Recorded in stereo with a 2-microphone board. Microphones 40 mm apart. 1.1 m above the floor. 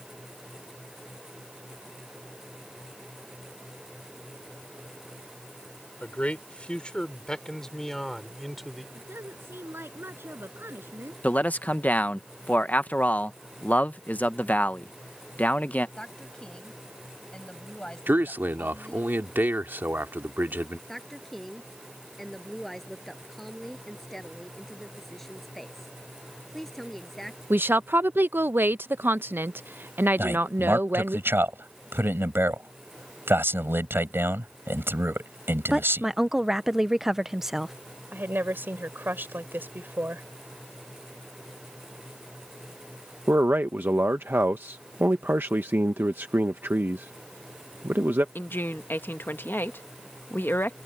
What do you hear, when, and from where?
6.0 s a man speaking: 40° left (ahead or behind); by 8.8 s 5° right (ahead or behind)
8.9 s a woman speaking: 90° right
11.2 s a man speaking: 45° left (ahead or behind)
16.0 s a woman speaking: 20° left (ahead or behind)
18.1 s a man speaking: 60° right (ahead or behind)
20.9 s a woman speaking: 5° left (ahead or behind)
27.5 s a woman speaking: 65° right (ahead or behind)
30.2 s a man speaking: 75° right (ahead or behind)
35.7 s a woman speaking: 5° right (ahead or behind)
38.1 s a woman speaking: 60° right (ahead or behind)
43.3 s a man speaking: 65° right (ahead or behind)
48.4 s a woman speaking: 65° left (ahead or behind)